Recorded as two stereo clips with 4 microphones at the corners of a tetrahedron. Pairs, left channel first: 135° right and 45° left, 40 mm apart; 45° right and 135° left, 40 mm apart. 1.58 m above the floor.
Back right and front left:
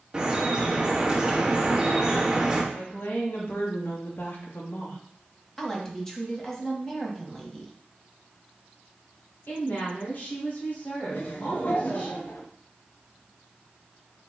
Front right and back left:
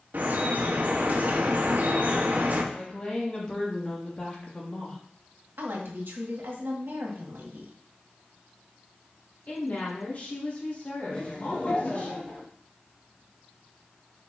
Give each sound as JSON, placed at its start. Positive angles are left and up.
{"t": 0.1, "sound": "dripping", "azimuth_deg": 115, "distance_m": 1.6}
{"t": 2.7, "sound": "a woman speaking", "azimuth_deg": -110, "distance_m": 2.5}
{"t": 5.6, "sound": "a woman speaking", "azimuth_deg": 145, "distance_m": 2.0}
{"t": 9.5, "sound": "a woman speaking", "azimuth_deg": -95, "distance_m": 2.0}
{"t": 11.1, "sound": "laughter", "azimuth_deg": -105, "distance_m": 1.7}